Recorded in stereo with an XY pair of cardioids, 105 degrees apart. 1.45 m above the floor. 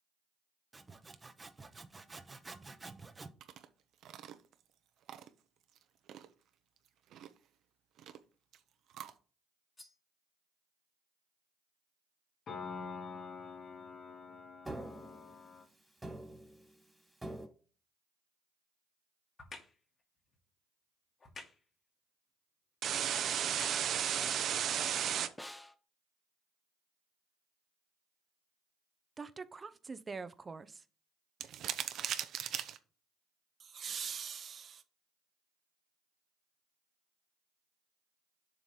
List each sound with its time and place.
0.7 s sawing: 20° right, 0.8 m
3.4 s chewing: 65° right, 0.8 m
9.8 s cutlery clinking: 20° left, 1.8 m
12.5 s a piano: 55° left, 1.9 m
14.7 s tapping: 5° right, 2 m
19.4 s a crack: 45° left, 2.5 m
22.8 s a hiss: 60° right, 0.8 m
25.4 s a snare drum: 10° left, 0.7 m
29.2 s a woman speaking: 25° right, 0.7 m
31.4 s crumpling: 65° right, 0.8 m
33.6 s laughter: 45° right, 1.1 m